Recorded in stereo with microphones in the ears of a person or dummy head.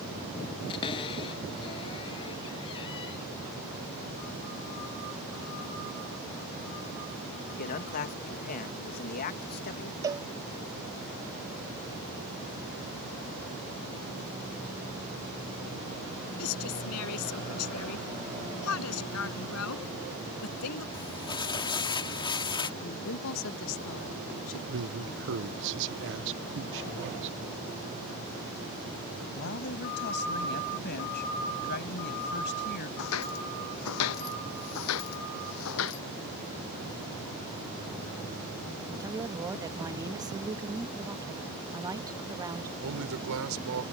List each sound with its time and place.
0.7 s a cupboard door: 25° left (ahead or behind)
7.6 s a man speaking: 45° left (ahead or behind)
10.0 s a cowbell: 15° right (ahead or behind)
16.4 s a woman speaking: 75° left (ahead or behind)
20.9 s crumpling: 25° left (ahead or behind)
22.8 s a woman speaking: 65° left (ahead or behind)
24.7 s a man speaking: 65° right (ahead or behind)
29.3 s a woman speaking: 55° left (ahead or behind)
33.0 s footsteps: 70° left (ahead or behind)
39.0 s a woman speaking: 15° right (ahead or behind)
42.8 s a man speaking: 80° right